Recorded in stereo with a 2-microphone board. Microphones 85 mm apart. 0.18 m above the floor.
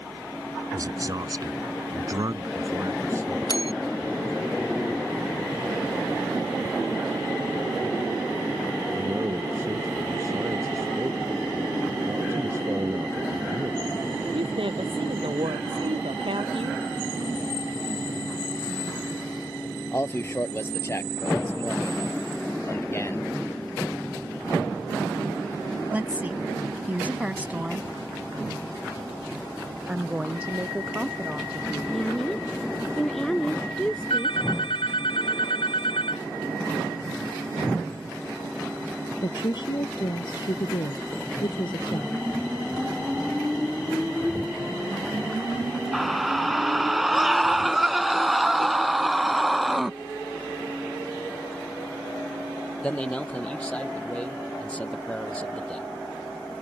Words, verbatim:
was exhausted and drugged with words. You've never seen the works either, have you? All too short was the check, but it was one again. Let's see. Here's the first one. I'm going to make a profit off of you. Annie? Dear Annie, do speak. Patricia danced to the door, which was a check. Then they knelt on each side of the grave and said the prayers of the dead.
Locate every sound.
0.7 s a man speaking: 45° right (ahead or behind); by 3.4 s 30° right (ahead or behind)
3.5 s a bell: 50° left (ahead or behind)
8.9 s a man speaking: 35° right (ahead or behind)
14.3 s a woman speaking: 80° right
19.9 s a man speaking: 30° left (ahead or behind)
25.9 s a woman speaking: 20° right (ahead or behind)
29.9 s a woman speaking: 15° right (ahead or behind)
31.9 s a woman speaking: 10° left (ahead or behind)
34.1 s a phone ringing: 80° left
39.2 s a woman speaking: 65° left (ahead or behind)
45.9 s a scream: 5° right (ahead or behind)
52.8 s a man speaking: 15° left (ahead or behind)